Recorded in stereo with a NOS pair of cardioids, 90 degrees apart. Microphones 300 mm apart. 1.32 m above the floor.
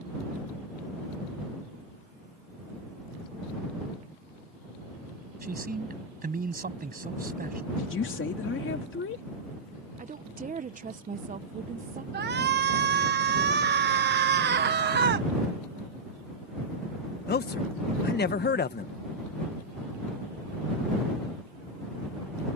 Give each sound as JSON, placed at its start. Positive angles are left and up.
{"t": 5.4, "sound": "a man speaking", "azimuth_deg": -30}
{"t": 7.8, "sound": "a woman speaking", "azimuth_deg": 45}
{"t": 10.0, "sound": "a woman speaking", "azimuth_deg": -25}
{"t": 12.1, "sound": "a shout", "azimuth_deg": -35}
{"t": 17.3, "sound": "a man speaking", "azimuth_deg": 35}